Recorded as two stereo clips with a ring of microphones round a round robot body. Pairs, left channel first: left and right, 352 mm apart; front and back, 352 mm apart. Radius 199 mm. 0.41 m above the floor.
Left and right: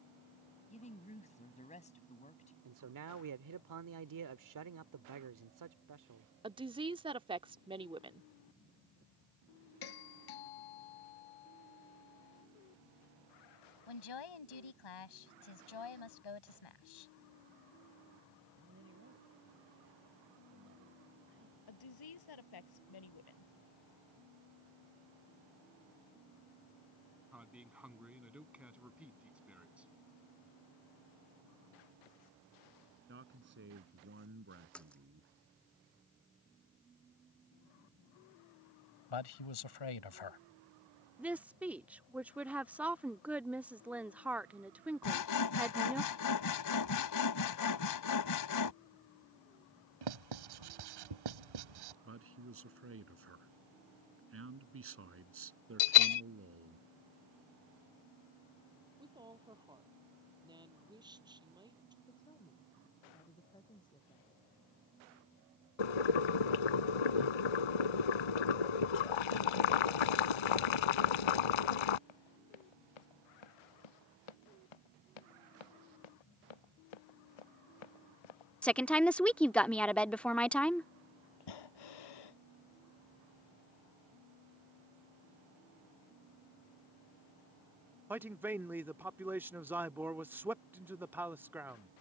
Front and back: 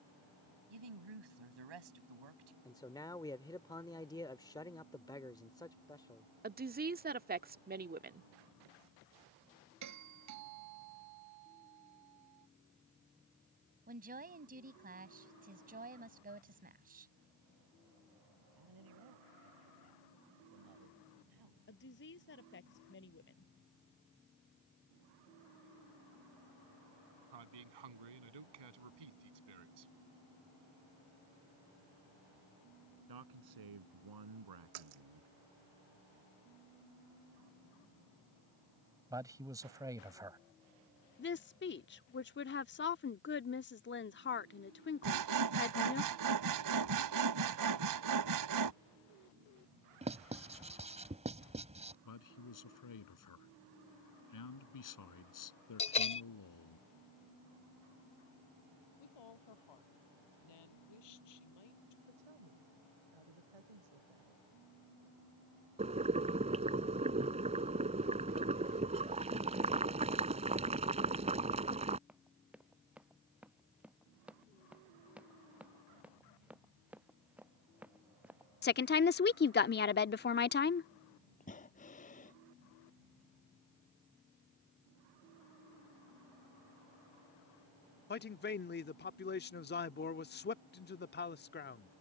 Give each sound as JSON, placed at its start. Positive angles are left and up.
{"t": 0.7, "sound": "a woman speaking", "azimuth_deg": 165}
{"t": 2.6, "sound": "a man speaking", "azimuth_deg": -80}
{"t": 6.4, "sound": "a woman speaking", "azimuth_deg": -150}
{"t": 9.8, "sound": "a doorbell", "azimuth_deg": 130}
{"t": 13.9, "sound": "a woman speaking", "azimuth_deg": 110}
{"t": 18.6, "sound": "a man speaking", "azimuth_deg": -155}
{"t": 21.7, "sound": "a woman speaking", "azimuth_deg": 65}
{"t": 27.3, "sound": "a man speaking", "azimuth_deg": -175}
{"t": 33.1, "sound": "a man speaking", "azimuth_deg": -155}
{"t": 34.7, "sound": "a splash", "azimuth_deg": 180}
{"t": 39.1, "sound": "a man speaking", "azimuth_deg": 100}
{"t": 41.2, "sound": "a woman speaking", "azimuth_deg": -5}
{"t": 45.0, "sound": "sawing", "azimuth_deg": 135}
{"t": 50.0, "sound": "writing", "azimuth_deg": -110}
{"t": 52.0, "sound": "a man speaking", "azimuth_deg": -35}
{"t": 55.8, "sound": "a bell", "azimuth_deg": 70}
{"t": 59.0, "sound": "a woman speaking", "azimuth_deg": -10}
{"t": 62.0, "sound": "a woman speaking", "azimuth_deg": 170}
{"t": 65.8, "sound": "boiling", "azimuth_deg": 105}
{"t": 72.1, "sound": "running footsteps", "azimuth_deg": 90}
{"t": 78.6, "sound": "a woman speaking", "azimuth_deg": 5}
{"t": 81.4, "sound": "breathing", "azimuth_deg": 75}
{"t": 88.1, "sound": "a man speaking", "azimuth_deg": -10}